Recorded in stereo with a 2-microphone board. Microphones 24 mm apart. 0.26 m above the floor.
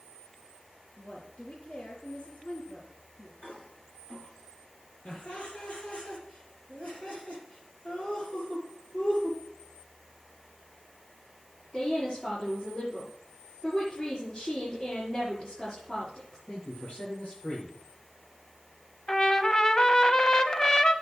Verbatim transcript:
What do we care for Missus Winthrop? Diana's father was a liberal, for which reason she and Anne never discussed politics. Thank you for setting us free.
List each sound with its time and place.
1.0 s a woman speaking: 75° left (ahead or behind), 4 m
3.4 s a toilet flushing: 65° left (ahead or behind), 8.5 m
5.0 s laughter: 60° left (ahead or behind), 6.5 m
11.7 s a woman speaking: 30° left (ahead or behind), 6 m
16.5 s a man speaking: 60° left (ahead or behind), 5.5 m
19.1 s a trumpet: 25° left (ahead or behind), 0.9 m